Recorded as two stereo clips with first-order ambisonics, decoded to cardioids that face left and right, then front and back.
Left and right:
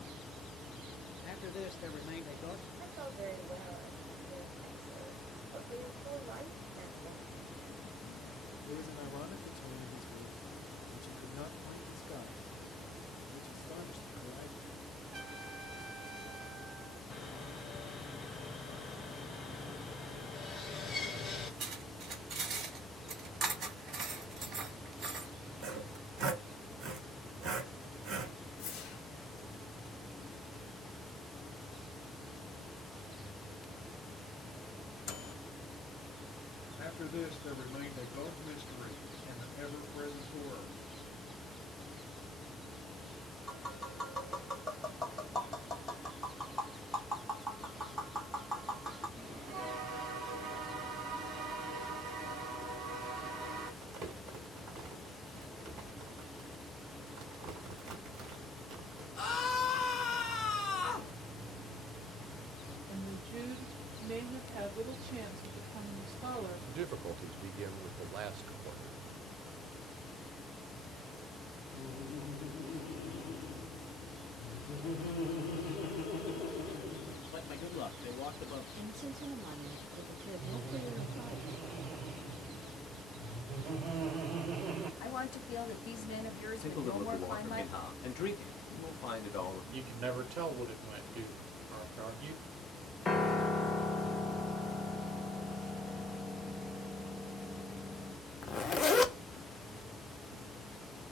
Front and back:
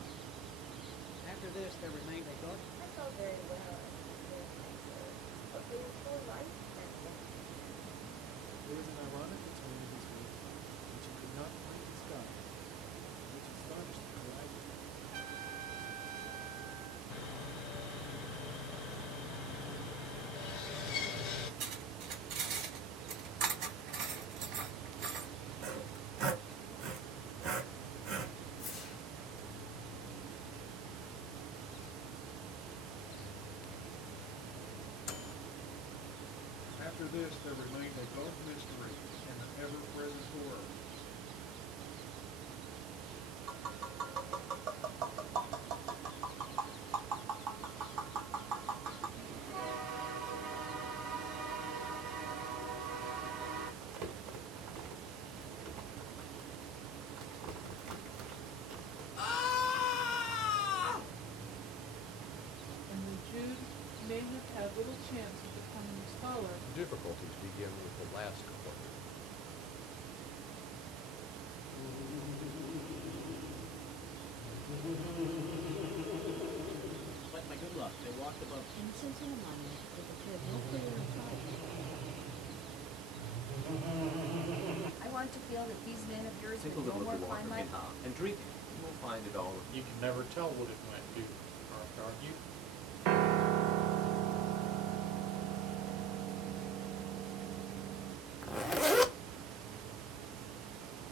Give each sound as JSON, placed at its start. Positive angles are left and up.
{"t": 1.2, "sound": "a man speaking", "azimuth_deg": 55, "distance_m": 0.6}
{"t": 2.8, "sound": "a woman speaking", "azimuth_deg": -140, "distance_m": 2.5}
{"t": 8.7, "sound": "a man speaking", "azimuth_deg": 140, "distance_m": 0.8}
{"t": 15.1, "sound": "a trumpet", "azimuth_deg": -160, "distance_m": 2.5}
{"t": 17.1, "sound": "sawing", "azimuth_deg": 25, "distance_m": 1.4}
{"t": 21.6, "sound": "cutlery clinking", "azimuth_deg": -160, "distance_m": 3.0}
{"t": 25.6, "sound": "sawing", "azimuth_deg": -150, "distance_m": 1.9}
{"t": 28.6, "sound": "a whoosh", "azimuth_deg": 70, "distance_m": 1.7}
{"t": 35.1, "sound": "a microwave", "azimuth_deg": 45, "distance_m": 0.8}
{"t": 36.8, "sound": "a man speaking", "azimuth_deg": 25, "distance_m": 2.0}
{"t": 43.5, "sound": "tapping", "azimuth_deg": 175, "distance_m": 1.3}
{"t": 49.2, "sound": "a bell", "azimuth_deg": -140, "distance_m": 3.0}
{"t": 53.8, "sound": "crumpling", "azimuth_deg": -145, "distance_m": 3.0}
{"t": 59.2, "sound": "a scream", "azimuth_deg": 40, "distance_m": 1.9}
{"t": 62.9, "sound": "a woman speaking", "azimuth_deg": -160, "distance_m": 2.0}
{"t": 66.7, "sound": "a man speaking", "azimuth_deg": -50, "distance_m": 0.5}
{"t": 71.7, "sound": "laughter", "azimuth_deg": 55, "distance_m": 1.6}
{"t": 77.3, "sound": "a man speaking", "azimuth_deg": 80, "distance_m": 0.7}
{"t": 78.8, "sound": "a woman speaking", "azimuth_deg": -170, "distance_m": 1.1}
{"t": 80.4, "sound": "laughter", "azimuth_deg": -150, "distance_m": 3.0}
{"t": 85.0, "sound": "a woman speaking", "azimuth_deg": 80, "distance_m": 1.5}
{"t": 86.6, "sound": "a man speaking", "azimuth_deg": 85, "distance_m": 0.9}
{"t": 89.7, "sound": "a man speaking", "azimuth_deg": -145, "distance_m": 1.8}
{"t": 93.0, "sound": "a piano", "azimuth_deg": 165, "distance_m": 0.5}
{"t": 98.4, "sound": "a zipper", "azimuth_deg": 90, "distance_m": 0.5}